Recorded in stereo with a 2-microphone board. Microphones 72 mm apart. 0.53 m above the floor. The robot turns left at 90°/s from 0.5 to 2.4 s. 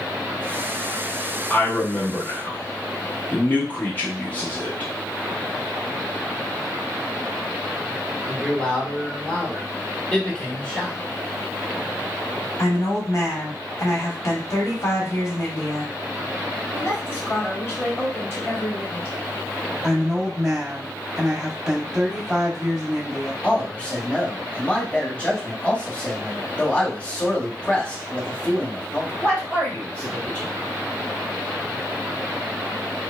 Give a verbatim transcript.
I remember now. The new creature uses it. It grew louder and louder. It became a shout. I'm an old man, and I have spent thirty-five years in India. I left this grotto which lay open to every wind. I'm an old man, and I have spent thirty-five years in India. Oliver said no, and my better judgment also said no, though I was sorely pressed with a feeling of hope. What are you, said the agent?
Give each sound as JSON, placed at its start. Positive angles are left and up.
{"t": 1.5, "sound": "a man speaking", "side_deg": 20, "distance_m": 0.8}
{"t": 8.3, "sound": "a man speaking", "side_deg": 10, "distance_m": 1.0}
{"t": 12.6, "sound": "a woman speaking", "side_deg": 40, "distance_m": 1.5}
{"t": 16.7, "sound": "a woman speaking", "side_deg": 30, "distance_m": 1.5}
{"t": 19.8, "sound": "a woman speaking", "side_deg": -5, "distance_m": 0.6}
{"t": 23.4, "sound": "a man speaking", "side_deg": 20, "distance_m": 1.2}
{"t": 29.2, "sound": "a man speaking", "side_deg": 20, "distance_m": 1.6}